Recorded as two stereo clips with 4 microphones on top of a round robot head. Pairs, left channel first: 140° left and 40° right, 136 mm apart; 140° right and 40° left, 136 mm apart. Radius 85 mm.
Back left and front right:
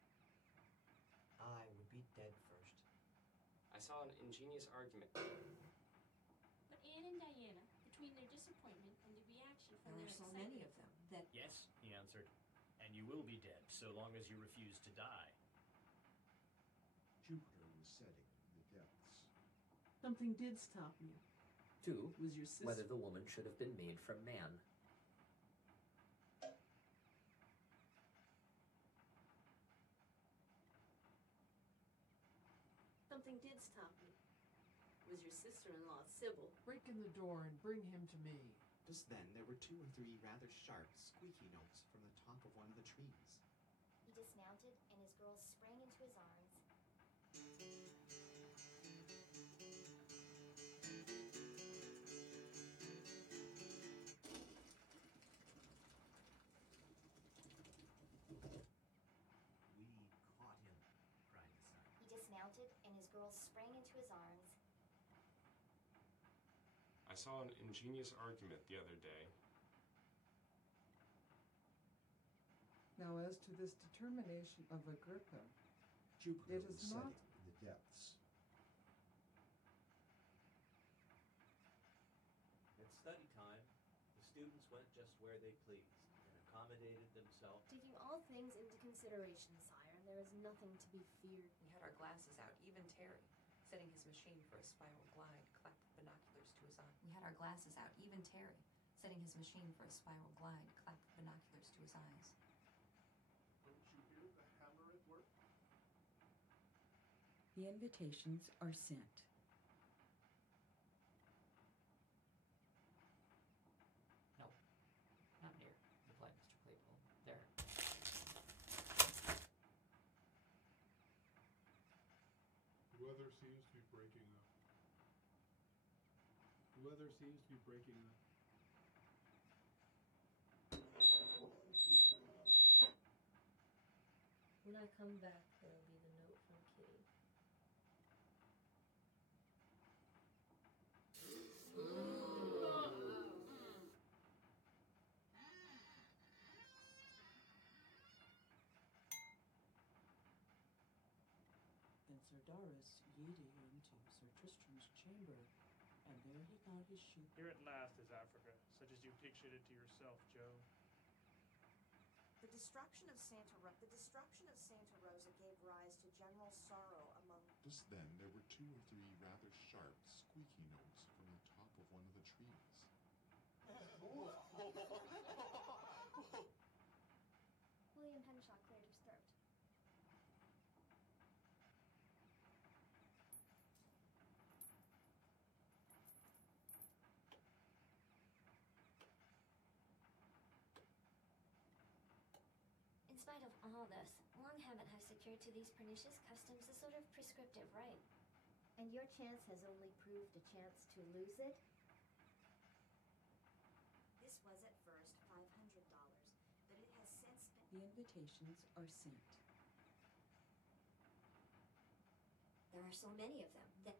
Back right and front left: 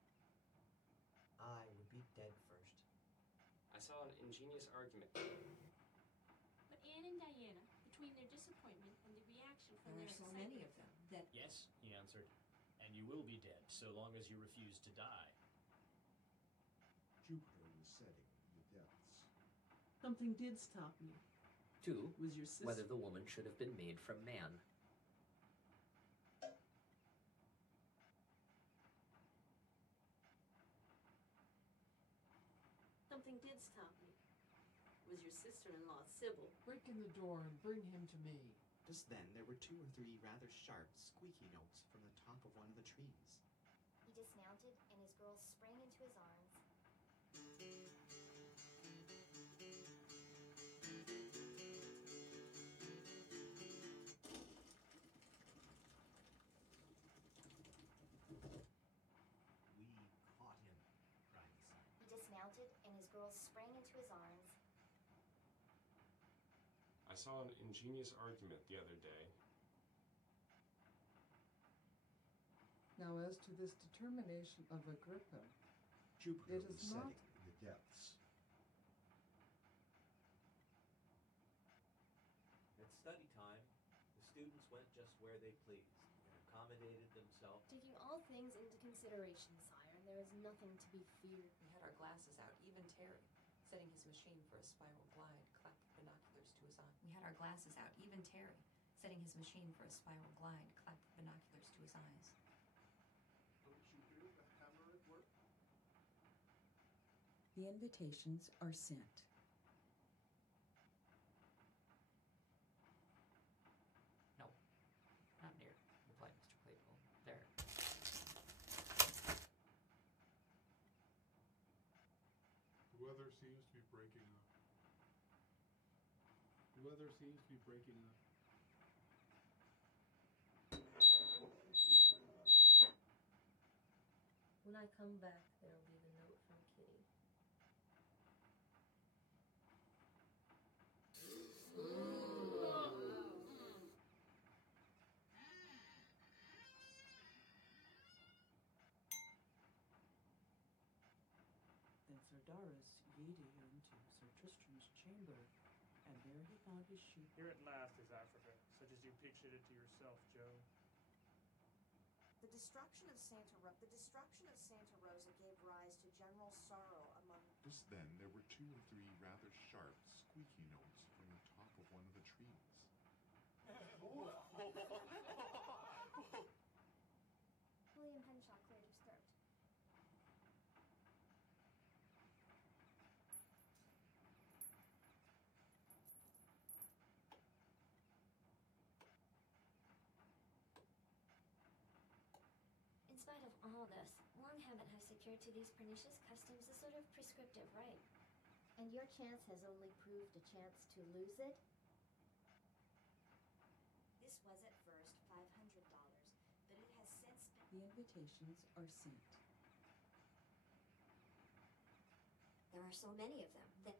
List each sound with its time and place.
1.4 s a man speaking: 80° right, 2.5 m
3.7 s a man speaking: 125° right, 1.4 m
5.2 s a snare drum: 110° right, 0.6 m
6.7 s a woman speaking: straight behind, 1.6 m
9.8 s a woman speaking: 140° right, 1.5 m
11.3 s a man speaking: 25° left, 0.9 m
17.2 s a man speaking: 140° right, 1.1 m
20.0 s a woman speaking: straight behind, 1.0 m
21.8 s a man speaking: 145° left, 1.0 m
26.4 s a cowbell: 95° right, 2.0 m
33.1 s a woman speaking: 100° right, 2.5 m
36.7 s a woman speaking: 150° right, 0.9 m
38.9 s a man speaking: straight behind, 1.5 m
44.1 s a woman speaking: 170° left, 1.5 m
47.3 s a guitar: 65° right, 1.9 m
54.2 s crumpling: 100° right, 1.4 m
59.7 s a man speaking: 105° right, 2.5 m
62.0 s a woman speaking: 75° right, 2 m
67.1 s a man speaking: 50° left, 1.4 m
73.0 s a woman speaking: 165° right, 0.9 m
76.2 s a man speaking: 40° right, 1.6 m
82.8 s a man speaking: 80° right, 1.4 m
87.7 s a woman speaking: 95° right, 1.0 m
91.6 s a woman speaking: 65° left, 1.1 m
97.0 s a woman speaking: 160° right, 1.4 m
103.6 s a man speaking: 100° right, 2.5 m
107.6 s a woman speaking: 105° right, 0.8 m
114.4 s a man speaking: 55° right, 1.5 m
117.6 s sawing: 5° left, 0.5 m
122.9 s a man speaking: 55° right, 1.5 m
126.8 s a man speaking: 65° right, 2.5 m
130.7 s a fire alarm: 170° left, 1.7 m
134.6 s a woman speaking: 70° right, 1.9 m
141.1 s a gasp: 80° right, 1.6 m
145.3 s a squeak: 105° right, 0.8 m
149.1 s a clink: 150° right, 0.8 m
152.1 s a woman speaking: 110° left, 0.9 m
157.4 s a man speaking: 65° left, 0.8 m
162.4 s a woman speaking: 140° right, 0.9 m
163.8 s a woman speaking: 90° right, 1.6 m
167.6 s a man speaking: 150° left, 0.9 m
173.6 s laughter: 155° left, 0.8 m
177.9 s a woman speaking: 110° right, 1.3 m
183.3 s a rattle: 95° left, 1.0 m
187.3 s chopping: 75° right, 2.5 m
193.1 s a woman speaking: 125° right, 1.8 m
198.8 s a woman speaking: 170° right, 1.0 m
204.2 s a woman speaking: 110° right, 2.5 m
207.7 s a woman speaking: 125° right, 1.3 m
212.7 s a woman speaking: 85° right, 1.8 m